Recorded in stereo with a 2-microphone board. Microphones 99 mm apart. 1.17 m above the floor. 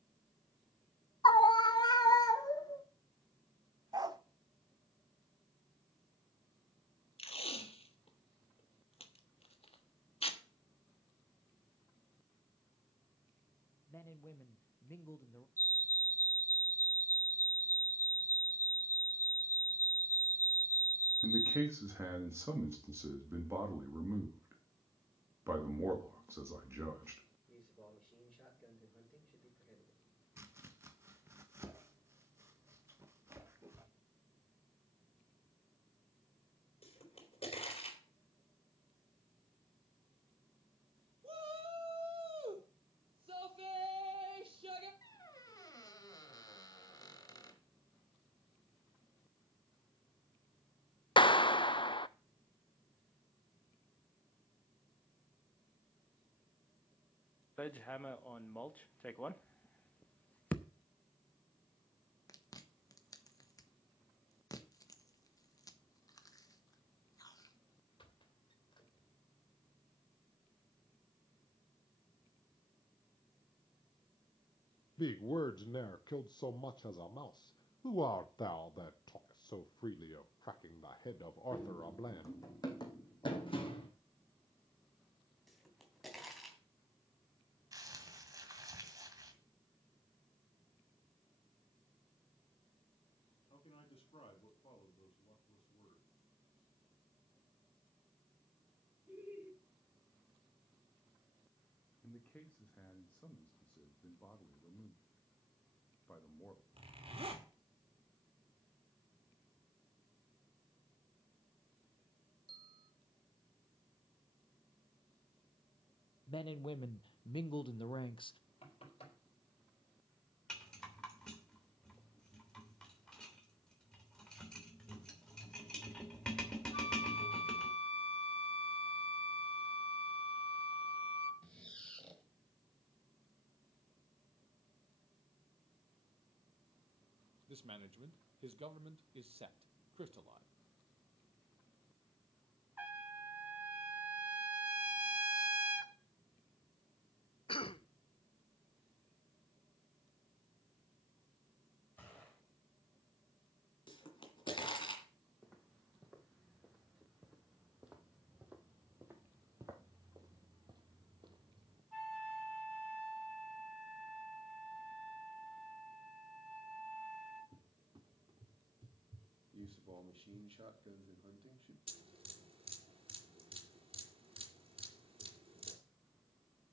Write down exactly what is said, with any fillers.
Men and women mingled in the... And the cases had, in some instances, been bodily removed by the Morlocks, as I judged. Use of all machine shotguns in hunting should be prohibited. Sledgehammer on mulch, take one. Big words ne'er killed so much as a mouse. Who art thou that talkest so freely of cracking the head of Arthur a Bland? How can I describe what followed those luckless words? And the cases had, in some instances, been bodily removed by the Morlocks. Men and women mingled in the ranks. This management, his government is set, crystallized. Use of all machine shotguns in hunting should...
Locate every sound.
1.2 s a scream: 55° left (ahead or behind), 0.6 m; by 2.8 s 40° left (ahead or behind), 2.5 m
3.9 s a dog barking: 40° right (ahead or behind), 0.9 m
7.2 s tape being pulled: 80° left, 1.4 m
13.9 s a man speaking: 25° left (ahead or behind), 1.0 m
15.6 s a fire alarm: 30° right (ahead or behind), 1.6 m
21.2 s a man speaking: 25° right (ahead or behind), 2.5 m
27.5 s a man speaking: centre (ahead or behind), 5 m
30.4 s chopping: 25° right (ahead or behind), 1.3 m
36.8 s a pop: 85° left, 5 m
41.2 s a shout: 70° right (ahead or behind), 4.5 m
45.0 s a squeak: 40° left (ahead or behind), 1.6 m
51.2 s a clap: 55° left (ahead or behind), 0.5 m
57.6 s hammering: 15° left (ahead or behind), 0.8 m
62.3 s chewing: 35° left (ahead or behind), 1.2 m
68.0 s a squeak: 55° left (ahead or behind), 2.5 m
75.0 s a man speaking: 45° left (ahead or behind), 0.6 m
81.5 s running footsteps: 20° left (ahead or behind), 2.5 m; by 83.9 s 65° left (ahead or behind), 3 m
85.5 s a pop: centre (ahead or behind), 3 m
87.7 s crumpling: 35° right (ahead or behind), 2 m
93.5 s a man speaking: 75° left (ahead or behind), 2.5 m
99.1 s laughter: 20° right (ahead or behind), 2.5 m
102.0 s a man speaking: 15° left (ahead or behind), 1.2 m
106.7 s a zipper: 75° right (ahead or behind), 3 m
112.5 s a bell: 50° right (ahead or behind), 1.1 m
116.3 s a man speaking: 60° left (ahead or behind), 0.8 m
118.6 s knocking: 80° left, 4 m
120.5 s a rattle: 10° left (ahead or behind), 3 m
126.7 s a flute: 70° left (ahead or behind), 0.5 m
131.4 s a squeak: 10° left (ahead or behind), 1.7 m
137.5 s a man speaking: 80° right, 0.9 m
142.8 s a trumpet: 15° right (ahead or behind), 1.4 m
147.5 s a cough: 65° left (ahead or behind), 0.7 m
152.0 s a gunshot: 15° left (ahead or behind), 4.5 m
153.9 s a pop: 55° left (ahead or behind), 2 m
155.4 s footsteps: 5° left (ahead or behind), 3 m; by 161.8 s 50° right (ahead or behind), 1.8 m
161.9 s a flute: centre (ahead or behind), 5 m
167.5 s a cupboard door: 55° right (ahead or behind), 1.4 m
169.5 s a man speaking: 70° right (ahead or behind), 2.5 m
171.9 s dripping: 70° right (ahead or behind), 4.5 m